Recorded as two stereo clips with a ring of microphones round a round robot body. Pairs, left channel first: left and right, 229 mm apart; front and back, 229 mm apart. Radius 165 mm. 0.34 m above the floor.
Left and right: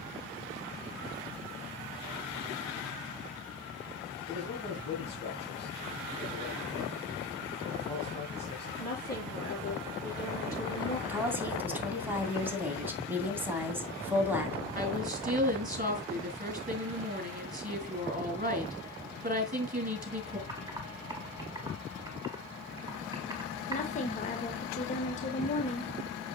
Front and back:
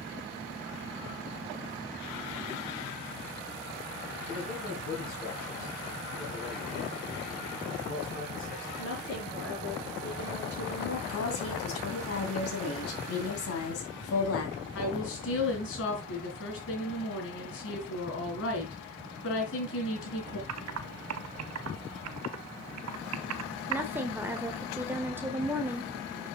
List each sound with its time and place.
4.3 s a man speaking: 30° left, 3.5 m
8.8 s a woman speaking: 35° left, 5.5 m
11.1 s a woman speaking: 10° right, 3 m
14.8 s a woman speaking: 40° right, 3.5 m
20.5 s typing on a keyboard: 170° right, 0.7 m
23.7 s a woman speaking: 105° left, 1.0 m